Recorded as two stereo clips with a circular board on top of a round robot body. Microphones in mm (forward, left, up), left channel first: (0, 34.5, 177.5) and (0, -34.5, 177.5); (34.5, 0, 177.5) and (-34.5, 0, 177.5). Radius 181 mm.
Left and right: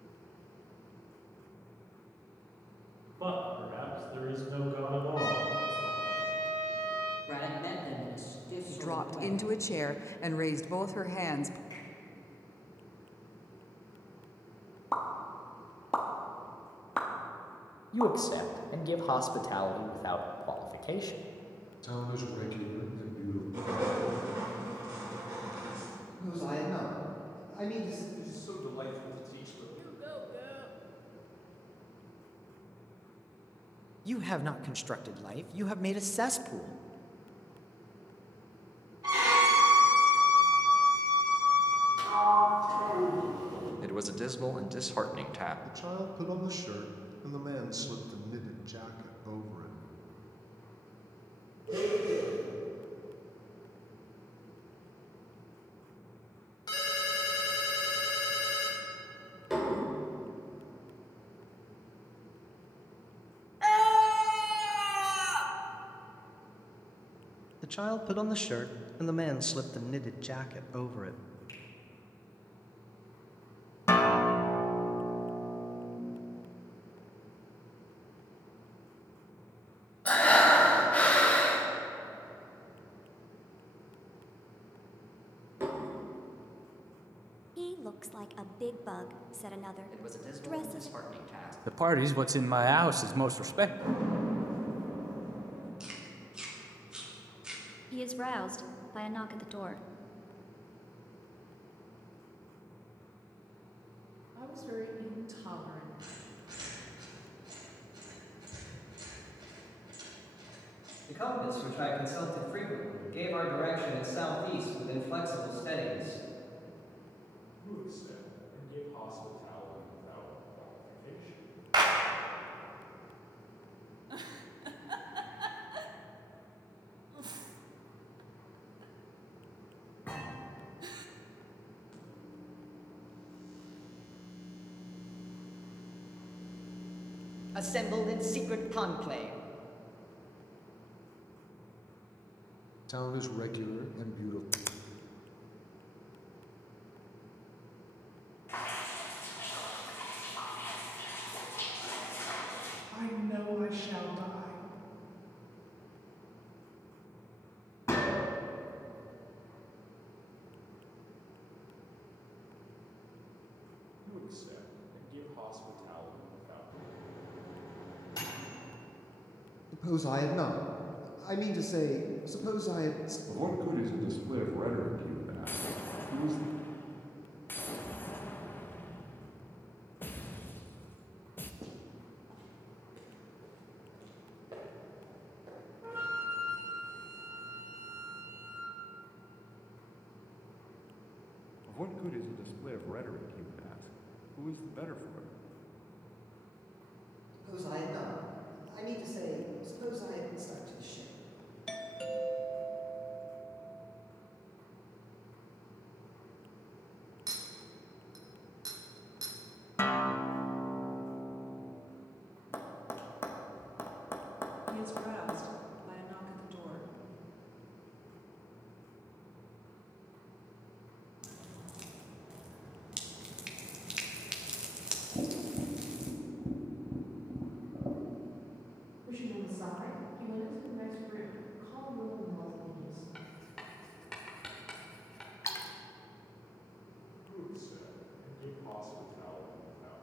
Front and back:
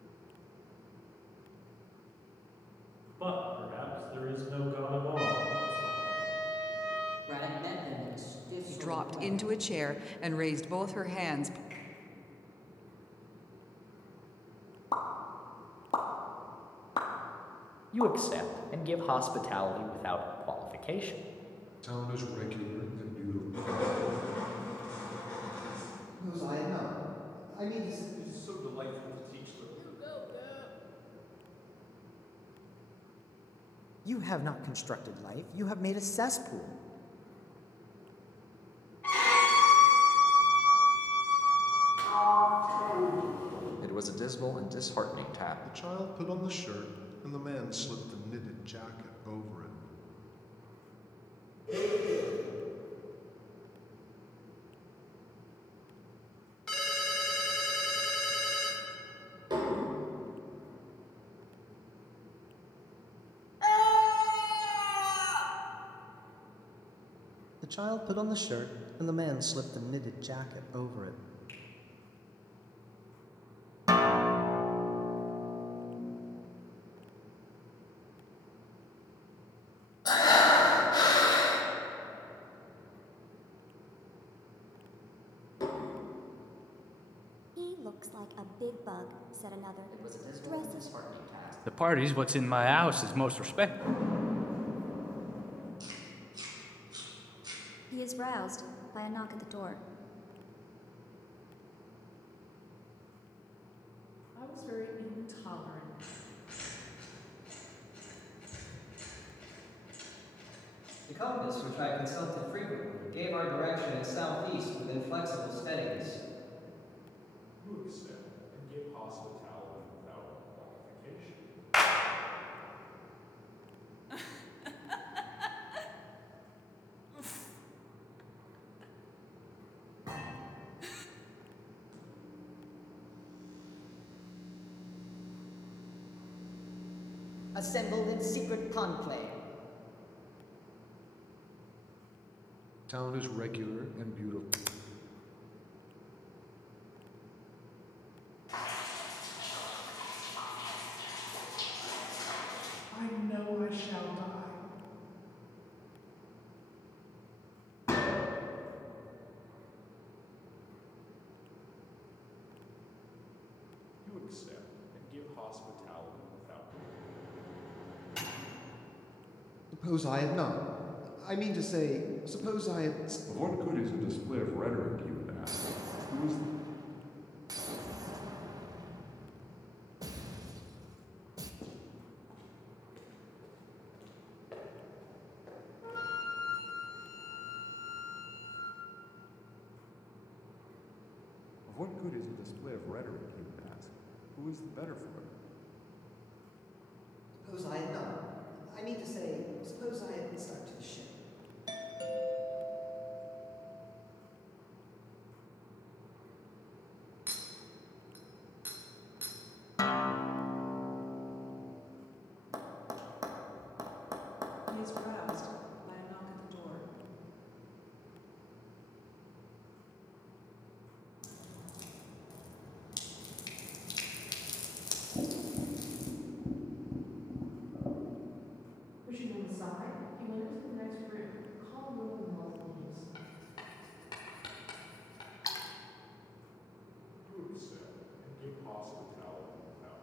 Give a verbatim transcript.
But perhaps there is no God at all. Braddock met them in a stiff She dropped way. into a chair and raised both her hands. You accept and give hospitality without qualification. Town is regular and beautiful. Who's I know? I mean, it's, it's so delightful to teach them. Go, go, go. You have not constructed life. You have made a cesspool. It was a dismal and disheartening tap. The child put on the shirt, and the man slipped a knitted jacket over it. The child put on the shirt, and the man slipped a knitted jacket over it. Looks like a big bug, said another. It was a dismal and disheartening task. The party's what's in my house is most respectful. He is roused by a knock at the door. I was very intolerant. The compass, which I consulted frequently, gave our direction at southeast with inflexible steadiness. You accept and give hospitality without qualification. Assembled in secret conclave. Town is regular and beautiful. I know I shall die. You accept and give hospitality without. Suppose I had not. I mean to say, suppose I had. Of what good is a display of rhetoric, you would ask? Who is Of what good is a display of rhetoric, he would ask? Who is the better for it? Suppose I had not. I mean to say, suppose I had been stuck to the ship. He is roused by a knock at the door. Pushing him aside, he went into the next room, calm little and melodious. Who accept and give hospitality without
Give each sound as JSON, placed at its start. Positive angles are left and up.
{"t": 3.2, "sound": "a man speaking", "azimuth_deg": -125, "distance_m": 3.5}
{"t": 5.2, "sound": "a trumpet", "azimuth_deg": 100, "distance_m": 1.7}
{"t": 7.3, "sound": "a man speaking", "azimuth_deg": 140, "distance_m": 2.5}
{"t": 8.7, "sound": "a woman speaking", "azimuth_deg": 95, "distance_m": 0.8}
{"t": 11.7, "sound": "a finger snap", "azimuth_deg": 100, "distance_m": 5.5}
{"t": 14.9, "sound": "a pop", "azimuth_deg": 10, "distance_m": 0.9}
{"t": 17.9, "sound": "a man speaking", "azimuth_deg": 70, "distance_m": 1.1}
{"t": 21.8, "sound": "a man speaking", "azimuth_deg": 80, "distance_m": 2.5}
{"t": 23.5, "sound": "writing", "azimuth_deg": -70, "distance_m": 5.5}
{"t": 26.1, "sound": "a man speaking", "azimuth_deg": 165, "distance_m": 2.0}
{"t": 28.1, "sound": "a man speaking", "azimuth_deg": 120, "distance_m": 4.0}
{"t": 29.8, "sound": "a child speaking", "azimuth_deg": -30, "distance_m": 1.1}
{"t": 34.0, "sound": "a man speaking", "azimuth_deg": -5, "distance_m": 0.7}
{"t": 39.0, "sound": "a violin", "azimuth_deg": -65, "distance_m": 5.5}
{"t": 42.0, "sound": "a sliding door", "azimuth_deg": -65, "distance_m": 1.9}
{"t": 43.8, "sound": "a man speaking", "azimuth_deg": -5, "distance_m": 1.0}
{"t": 45.6, "sound": "a man speaking", "azimuth_deg": -95, "distance_m": 1.5}
{"t": 51.7, "sound": "a blender", "azimuth_deg": -85, "distance_m": 5.0}
{"t": 56.7, "sound": "a ringtone", "azimuth_deg": 80, "distance_m": 2.5}
{"t": 59.5, "sound": "dishes clattering", "azimuth_deg": -175, "distance_m": 3.0}
{"t": 63.6, "sound": "a scream", "azimuth_deg": -5, "distance_m": 1.7}
{"t": 67.6, "sound": "a man speaking", "azimuth_deg": 165, "distance_m": 0.6}
{"t": 71.5, "sound": "a finger snap", "azimuth_deg": 55, "distance_m": 2.0}
{"t": 73.9, "sound": "a guitar", "azimuth_deg": 140, "distance_m": 1.1}
{"t": 80.0, "sound": "breathing", "azimuth_deg": 20, "distance_m": 1.5}
{"t": 85.6, "sound": "dishes clattering", "azimuth_deg": -35, "distance_m": 1.6}
{"t": 87.6, "sound": "a woman speaking", "azimuth_deg": 175, "distance_m": 0.8}
{"t": 89.9, "sound": "a man speaking", "azimuth_deg": -175, "distance_m": 2.0}
{"t": 91.7, "sound": "a man speaking", "azimuth_deg": -110, "distance_m": 0.6}
{"t": 93.8, "sound": "a door slam", "azimuth_deg": -110, "distance_m": 2.5}
{"t": 95.8, "sound": "chewing", "azimuth_deg": -170, "distance_m": 2.5}
{"t": 97.9, "sound": "a woman speaking", "azimuth_deg": 20, "distance_m": 1.0}
{"t": 104.3, "sound": "a woman speaking", "azimuth_deg": -50, "distance_m": 1.7}
{"t": 106.0, "sound": "a squeak", "azimuth_deg": -75, "distance_m": 3.0}
{"t": 111.1, "sound": "a man speaking", "azimuth_deg": 35, "distance_m": 3.0}
{"t": 117.6, "sound": "a man speaking", "azimuth_deg": 90, "distance_m": 5.0}
{"t": 121.7, "sound": "a clap", "azimuth_deg": -95, "distance_m": 1.7}
{"t": 124.1, "sound": "a giggle", "azimuth_deg": -90, "distance_m": 0.8}
{"t": 130.1, "sound": "a thud", "azimuth_deg": 155, "distance_m": 4.0}
{"t": 131.9, "sound": "a microwave", "azimuth_deg": 165, "distance_m": 4.0}
{"t": 137.6, "sound": "a man speaking", "azimuth_deg": -10, "distance_m": 1.3}
{"t": 142.9, "sound": "a man speaking", "azimuth_deg": 110, "distance_m": 0.7}
{"t": 144.5, "sound": "a finger snap", "azimuth_deg": 125, "distance_m": 0.7}
{"t": 148.5, "sound": "dripping", "azimuth_deg": 35, "distance_m": 1.2}
{"t": 152.9, "sound": "a woman speaking", "azimuth_deg": -55, "distance_m": 2.5}
{"t": 157.9, "sound": "a gunshot", "azimuth_deg": 45, "distance_m": 3.0}
{"t": 164.0, "sound": "a man speaking", "azimuth_deg": -85, "distance_m": 1.9}
{"t": 166.7, "sound": "a microwave", "azimuth_deg": 85, "distance_m": 5.0}
{"t": 169.7, "sound": "a man speaking", "azimuth_deg": 80, "distance_m": 1.1}
{"t": 173.3, "sound": "a man speaking", "azimuth_deg": -100, "distance_m": 1.8}
{"t": 175.4, "sound": "an explosion", "azimuth_deg": 150, "distance_m": 0.9}
{"t": 181.6, "sound": "footsteps", "azimuth_deg": -50, "distance_m": 2.5}
{"t": 185.8, "sound": "a flute", "azimuth_deg": -35, "distance_m": 2.5}
{"t": 191.7, "sound": "a man speaking", "azimuth_deg": 30, "distance_m": 1.2}
{"t": 197.3, "sound": "a man speaking", "azimuth_deg": -85, "distance_m": 4.0}
{"t": 201.7, "sound": "a doorbell", "azimuth_deg": 170, "distance_m": 1.6}
{"t": 207.3, "sound": "a clink", "azimuth_deg": -120, "distance_m": 1.4}
{"t": 209.8, "sound": "a guitar", "azimuth_deg": 35, "distance_m": 0.9}
{"t": 212.5, "sound": "tapping", "azimuth_deg": 145, "distance_m": 1.4}
{"t": 214.7, "sound": "a woman speaking", "azimuth_deg": -30, "distance_m": 3.0}
{"t": 221.2, "sound": "dripping", "azimuth_deg": -15, "distance_m": 1.6}
{"t": 225.2, "sound": "tapping", "azimuth_deg": -120, "distance_m": 0.9}
{"t": 229.1, "sound": "a woman speaking", "azimuth_deg": -115, "distance_m": 4.5}
{"t": 233.2, "sound": "writing", "azimuth_deg": 10, "distance_m": 1.1}
{"t": 235.4, "sound": "a splash", "azimuth_deg": 40, "distance_m": 1.1}
{"t": 237.2, "sound": "a man speaking", "azimuth_deg": 70, "distance_m": 3.5}